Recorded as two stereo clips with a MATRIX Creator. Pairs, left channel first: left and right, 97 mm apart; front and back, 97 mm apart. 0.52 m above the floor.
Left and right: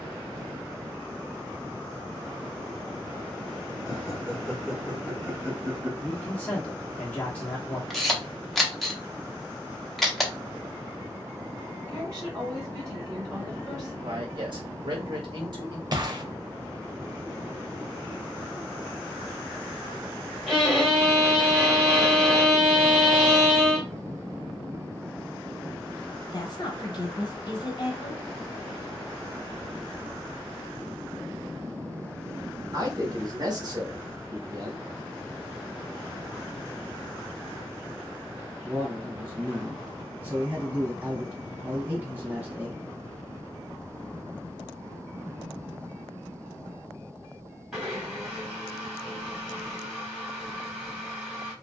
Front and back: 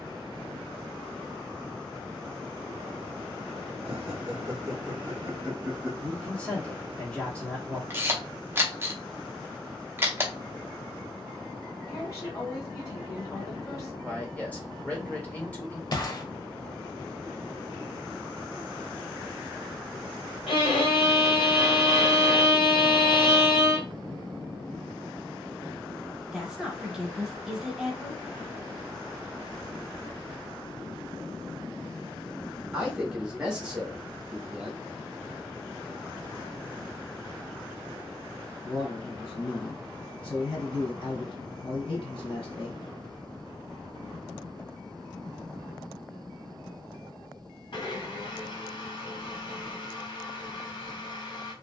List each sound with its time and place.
3.9 s laughter: 130° left, 1.4 m; by 5.9 s 110° right, 1.6 m
6.0 s a man speaking: 55° left, 1.0 m
7.9 s a camera shutter: 175° left, 0.7 m
11.9 s a woman speaking: 45° right, 1.7 m
14.0 s a man speaking: 70° right, 1.4 m
15.9 s a gunshot: 45° right, 0.6 m
20.5 s a violin: straight ahead, 1.5 m
26.3 s a woman speaking: 100° left, 1.0 m
32.7 s a man speaking: 100° right, 1.2 m
38.6 s a man speaking: 15° right, 1.8 m
47.7 s a blender: 5° right, 1.7 m